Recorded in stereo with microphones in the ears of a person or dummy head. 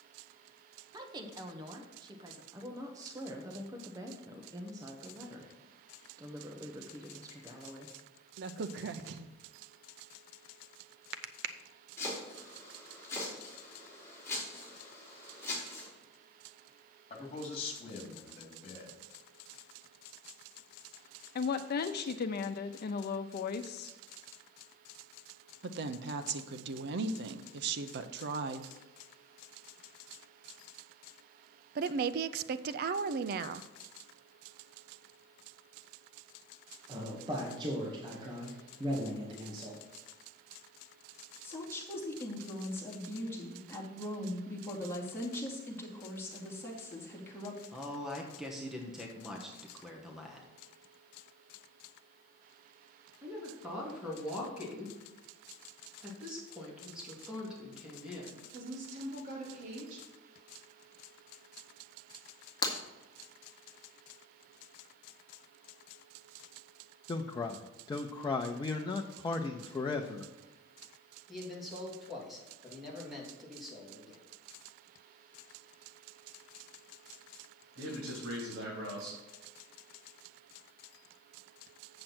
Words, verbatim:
I think, Eleanor, she presently... I will not swear that I put the banknote inside the letter, deliberately repeated Mister Galloway. Knuckle crack. I propose a swim and then bed. And what then? She demanded in a low voice. But then Patsy could do anything if she'd but tried. But it may be expected hourly now. Oh, by George, I cried, reddening at the insult. Such was the influence of beauty at Rome before the licentious intercourse of the sexes had corrupted. Oh, I guess it didn't take much to declare the lad. I never thought of her walking. At this point, Mister Thornton came in. Has Miss Temple got a page? Don't cry, don't cry. We are not parting forever. He had been sold twice, but he never meant to be sold again. The hypnotist raised his eyebrows.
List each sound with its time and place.
0.9 s a woman speaking: 20° right (ahead or behind), 1.4 m
2.5 s a woman speaking: 15° right (ahead or behind), 1.0 m
8.4 s a crack: 65° right (ahead or behind), 0.6 m
12.0 s chopping: 20° left (ahead or behind), 4 m
17.1 s a man speaking: 35° left (ahead or behind), 3 m
21.4 s a woman speaking: 50° left (ahead or behind), 0.7 m
25.6 s a woman speaking: 65° right (ahead or behind), 0.8 m
31.8 s a woman speaking: 55° right (ahead or behind), 0.5 m
36.9 s a man speaking: 20° right (ahead or behind), 2.0 m
41.4 s a woman speaking: 15° left (ahead or behind), 2.5 m
47.7 s a man speaking: centre (ahead or behind), 1.3 m
53.2 s a woman speaking: 5° right (ahead or behind), 2.5 m
58.5 s a woman speaking: 40° right (ahead or behind), 4.5 m
62.6 s breaking glass: 25° left (ahead or behind), 1.8 m
67.1 s a man speaking: 20° left (ahead or behind), 0.6 m
71.3 s a man speaking: centre (ahead or behind), 3 m
77.8 s a man speaking: 80° right, 3.5 m